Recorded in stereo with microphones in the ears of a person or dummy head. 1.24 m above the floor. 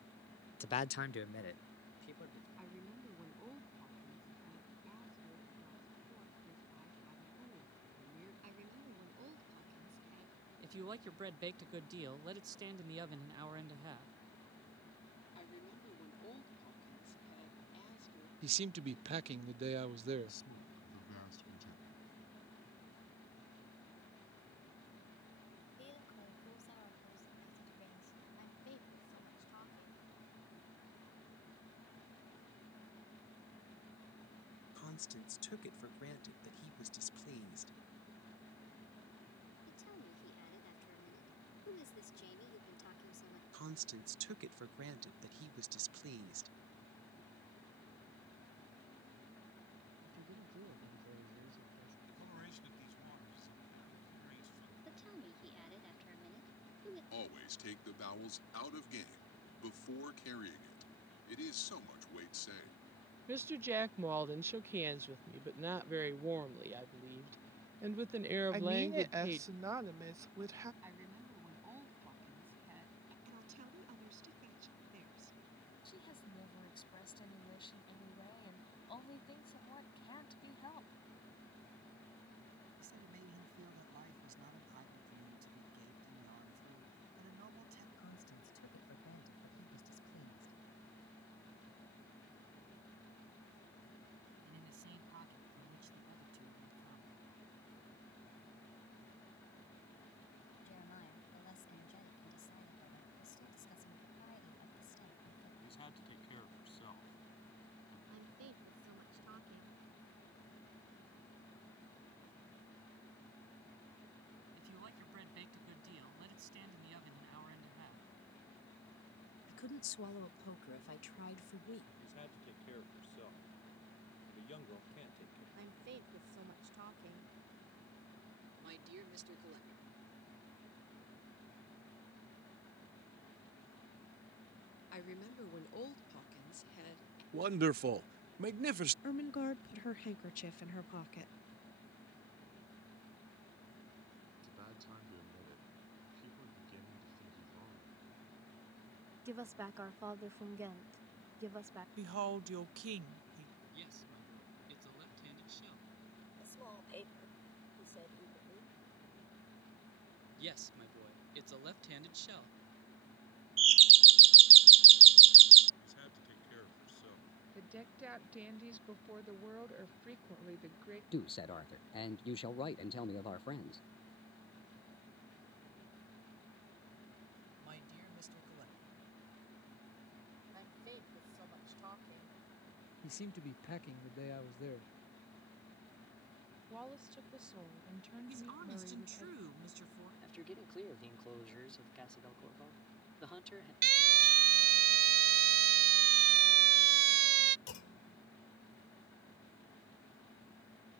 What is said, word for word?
It's a bad time to admit it. People. I remember when old Hawkins at Glasgow Port was five Avenue. I remember when old Hawkins had. If you like your bread baked a good deal, let it stand in the oven an hour and a half. I remember when old Hawkins had Asgard. He seemed to be packing the day I was there. The vast winter. Constance took it for granted that he was displeased. But tell me, he added after a minute, who is this Jamie you've been talking so much? Constance took it for granted that he was displeased. Coloration of these waters. But tell me, he added after a minute, who is... Always take the vowels out of game before carrying it. It is so much weight saved. Mister Jack Malden shook hands with me, but not very warmly, I believed, and with an air of I languid hate. I mean it as synonymous with ha- I remember when old Hawkins had... I'll tell the others to fetch theirs. She has never expressed any wish in any way, and only thinks of what can't be helped. He said it made him feel that life was not an idle dream to be gaped and yarned through, and a noble tech Constance took it for granted that he was displeased. Same pocket from which the other two had come. Jeremiah, the less energetic and decided brother, was still discussing the propriety of the step. He's had to take care of herself. I'm faint with so much talking. If you like your bread baked a good deal, let it stand in the oven an hour and a half. I couldn't swallow a poker if I tried for weeks. He's had to take care of herself. A young girl can't take care. I'm faint with so much talking. My dear Mister Collector. I remember when old Hawkins had... Wonderful. Magnificent. Ermengarde put her handkerchief in her pocket. It's a bad time to admit it. People are beginning to think he's wrong. Give us back our father from Ghent. Give us back... Behold your king. Yes, my lord. It's a left-handed shell. A small paper, he said eagerly. Yes, my boy. It's a left-handed shell. She's had to take care of herself. The decked-out dandies before the world are frequently the great... Do, said Arthur, and you shall write and tell me of our friends. My dear Mister Collector. I'm faint with so much talking. He seemed to be packing the day I was there. Wallace took the sword and turned to meet Murray. He's honest and true, Mister Ford. After getting clear of the enclosures of Casa del Corvo, the hunter had...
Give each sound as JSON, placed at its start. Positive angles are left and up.
{"t": 0.6, "sound": "a man speaking", "side_deg": 10}
{"t": 2.6, "sound": "a woman speaking", "side_deg": -5}
{"t": 8.4, "sound": "a woman speaking", "side_deg": -40}
{"t": 10.6, "sound": "a man speaking", "side_deg": -20}
{"t": 15.3, "sound": "a woman speaking", "side_deg": 35}
{"t": 18.4, "sound": "a man speaking", "side_deg": -35}
{"t": 20.2, "sound": "a man speaking", "side_deg": 85}
{"t": 25.8, "sound": "a woman speaking", "side_deg": 35}
{"t": 28.4, "sound": "a woman speaking", "side_deg": 75}
{"t": 34.8, "sound": "a woman speaking", "side_deg": 70}
{"t": 39.7, "sound": "a woman speaking", "side_deg": 65}
{"t": 43.5, "sound": "a woman speaking", "side_deg": -70}
{"t": 50.0, "sound": "a man speaking", "side_deg": -70}
{"t": 52.1, "sound": "a man speaking", "side_deg": 80}
{"t": 54.9, "sound": "a woman speaking", "side_deg": -5}
{"t": 57.1, "sound": "a man speaking", "side_deg": 75}
{"t": 63.3, "sound": "a woman speaking", "side_deg": -15}
{"t": 68.5, "sound": "a woman speaking", "side_deg": -15}
{"t": 70.8, "sound": "a woman speaking", "side_deg": -10}
{"t": 73.2, "sound": "a woman speaking", "side_deg": -45}
{"t": 75.8, "sound": "a woman speaking", "side_deg": 30}
{"t": 82.8, "sound": "a man speaking", "side_deg": -50}
{"t": 88.0, "sound": "a woman speaking", "side_deg": 80}
{"t": 94.4, "sound": "a man speaking", "side_deg": -70}
{"t": 100.6, "sound": "a woman speaking", "side_deg": 50}
{"t": 105.6, "sound": "a man speaking", "side_deg": 30}
{"t": 108.1, "sound": "a woman speaking", "side_deg": -90}
{"t": 114.5, "sound": "a man speaking", "side_deg": -75}
{"t": 119.5, "sound": "a woman speaking", "side_deg": 70}
{"t": 122.0, "sound": "a man speaking", "side_deg": 40}
{"t": 125.5, "sound": "a woman speaking", "side_deg": -60}
{"t": 128.6, "sound": "a man speaking", "side_deg": -60}
{"t": 134.9, "sound": "a woman speaking", "side_deg": 45}
{"t": 137.3, "sound": "a man speaking", "side_deg": -45}
{"t": 139.0, "sound": "a woman speaking", "side_deg": 45}
{"t": 144.4, "sound": "a man speaking", "side_deg": -30}
{"t": 149.2, "sound": "a woman speaking", "side_deg": -15}
{"t": 152.0, "sound": "a woman speaking", "side_deg": -80}
{"t": 153.7, "sound": "a man speaking", "side_deg": -60}
{"t": 156.4, "sound": "a woman speaking", "side_deg": 15}
{"t": 160.4, "sound": "a man speaking", "side_deg": -60}
{"t": 163.6, "sound": "a doorbell", "side_deg": -35}
{"t": 165.8, "sound": "a man speaking", "side_deg": 70}
{"t": 167.5, "sound": "a woman speaking", "side_deg": -10}
{"t": 171.1, "sound": "a man speaking", "side_deg": 30}
{"t": 177.6, "sound": "a man speaking", "side_deg": -50}
{"t": 180.5, "sound": "a woman speaking", "side_deg": -15}
{"t": 183.0, "sound": "a man speaking", "side_deg": 55}
{"t": 186.7, "sound": "a woman speaking", "side_deg": -5}
{"t": 188.3, "sound": "a woman speaking", "side_deg": -65}
{"t": 190.2, "sound": "a man speaking", "side_deg": 5}
{"t": 193.8, "sound": "a siren", "side_deg": -50}
{"t": 197.7, "sound": "a clunk", "side_deg": 70}